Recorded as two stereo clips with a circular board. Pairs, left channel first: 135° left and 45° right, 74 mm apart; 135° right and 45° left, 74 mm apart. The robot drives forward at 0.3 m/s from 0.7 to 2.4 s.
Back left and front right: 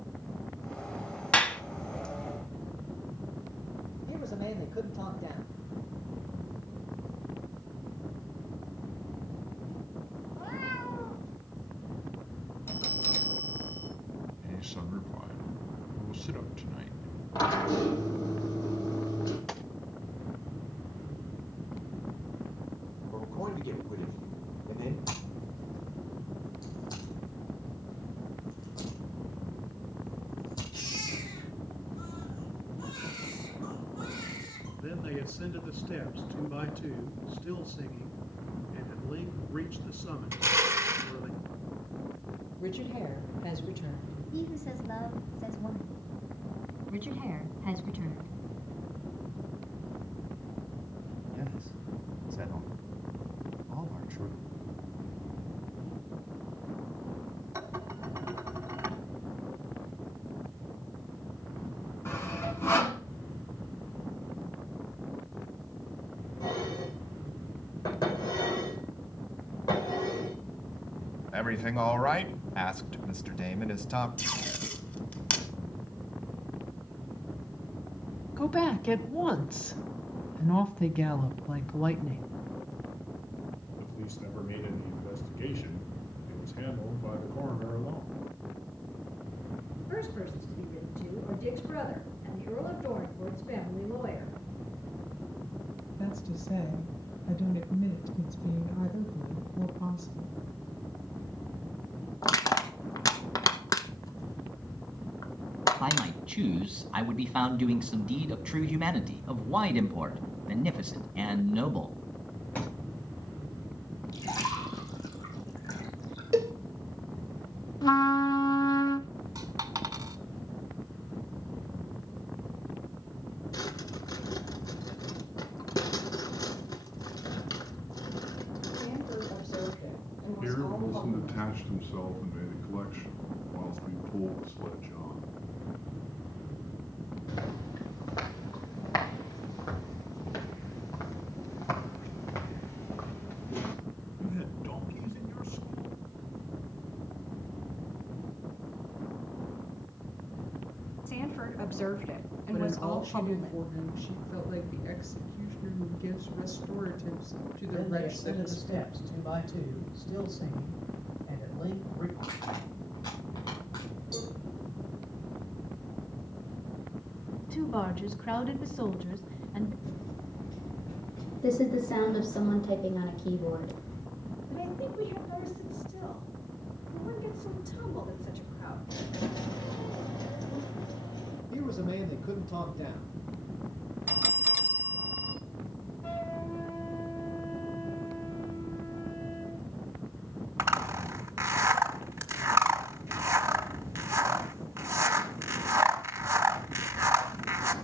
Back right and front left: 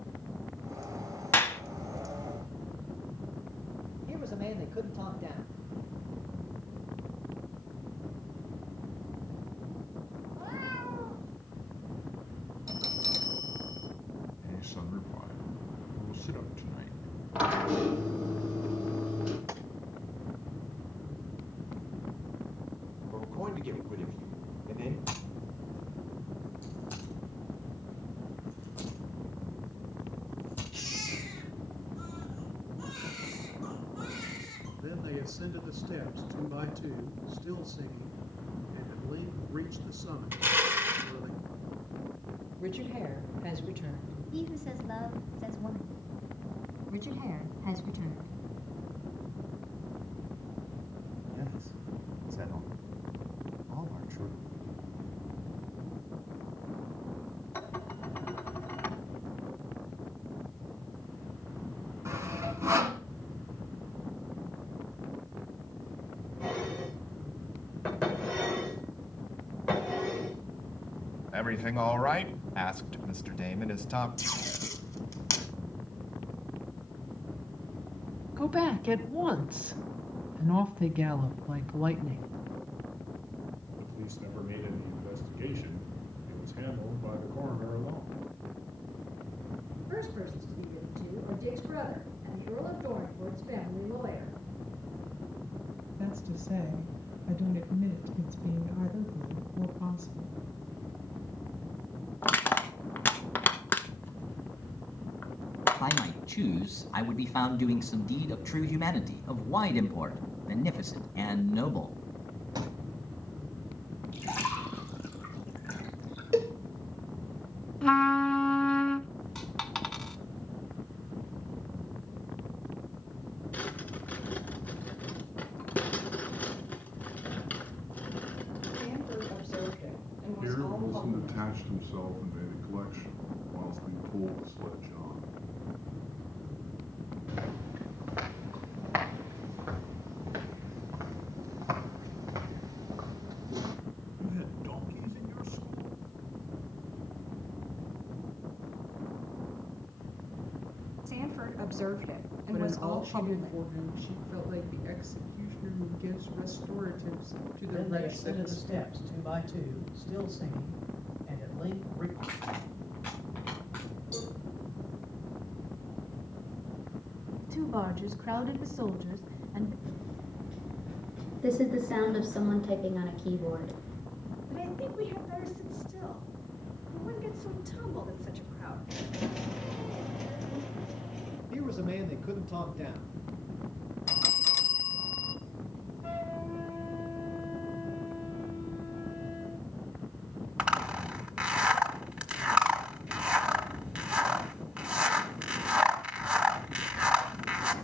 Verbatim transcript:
Here was a man they couldn't talk down. And his son replied, "I will sit up tonight." But we're going to get rid of you. And then... Then they ascended the steps two by two, still singing, and at length reached the summit, where they... Richard Hare has returned. He who says love, says woman. Richard Hare has returned. Yes, said Homer. All are true. Everything all right? Asked Mister Damon as Tom... Go back at once! And off they galloped like lightning. The police never made any investigation. It was handled by the coroner alone. First persons to be written to are Dick's brother and the Earl of Dorincourt's family lawyer. That's to say, I don't admit it's being either good or possible. If I might choose, I would be found doing some deed of true humanity, of wide import, beneficent and noble. Here Wilson detached himself and made a collection, whilst we pulled the sledge on. You had donkeys in your school? Sanford observed it and but was all troubled for him. She felt like the executioner who gives restoratives to the wretch. They ascended the steps two by two, still singing, and at length Rick. Two barges crowded with soldiers and. This is the sound of someone typing on a keyboard. And I think we have better sit still, for one gets so tumbled in such a crowd. Here was a man they couldn't talk down.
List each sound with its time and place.
1.3 s a clap: 165° right, 0.9 m
4.1 s a man speaking: 100° left, 5 m
10.3 s a cat meowing: 90° left, 5 m
12.7 s a bell: 80° left, 1.2 m
14.4 s a man speaking: 125° right, 1.4 m
17.4 s a drill: 120° left, 7 m
19.5 s a gunshot: 55° left, 1.1 m
23.1 s a man speaking: 120° left, 5 m
25.1 s scissors: 155° left, 9 m
30.7 s a baby crying: 135° left, 5 m
34.8 s a man speaking: 70° left, 2.5 m
40.3 s crushing: 5° right, 1.3 m
42.6 s a woman speaking: 115° left, 4.5 m
44.3 s a woman speaking: 125° left, 1.4 m
46.9 s a woman speaking: 15° left, 2 m
51.3 s a man speaking: 15° left, 1.4 m
57.5 s dishes clattering: 85° right, 1.2 m
62.0 s sawing: 85° left, 2 m
66.4 s dishes clattering: 145° left, 10 m
71.3 s a man speaking: 175° right, 1.0 m
74.2 s tape being pulled: 165° right, 1.6 m
78.4 s a woman speaking: 85° left, 1.1 m
83.8 s a man speaking: 90° left, 3.5 m
89.9 s a woman speaking: 85° left, 4 m
96.0 s a woman speaking: 105° left, 5 m
102.2 s crushing: 165° left, 0.9 m
105.8 s a man speaking: 115° right, 1.5 m
112.5 s a thud: 65° left, 3.5 m
114.1 s a splash: 160° left, 4 m
116.3 s a cowbell: 5° right, 0.9 m
117.8 s a trumpet: 150° left, 0.5 m
119.3 s a dropped coin: 50° right, 1.0 m
123.5 s a drawer: 160° left, 0.8 m
128.8 s a woman speaking: 150° left, 5.5 m
130.4 s a man speaking: 85° left, 2.5 m
137.3 s footsteps: 115° left, 5.5 m; by 143.8 s 75° left, 3 m
144.2 s a man speaking: 85° left, 2 m
151.1 s a woman speaking: 80° left, 2 m
152.5 s a woman speaking: 100° left, 4 m
157.7 s a man speaking: 150° left, 8.5 m
162.2 s crushing: 155° left, 9.5 m
164.1 s a cowbell: 150° left, 8.5 m
167.4 s a woman speaking: 70° left, 1.9 m
169.8 s typing on a keyboard: 120° left, 2.5 m
174.5 s a woman speaking: 140° left, 4 m
178.9 s a squeak: 130° left, 2.5 m
181.5 s a man speaking: 125° left, 4.5 m
184.1 s a bell: 95° right, 0.7 m
186.0 s a flute: 90° left, 1.6 m
190.6 s a zipper: 25° right, 1.3 m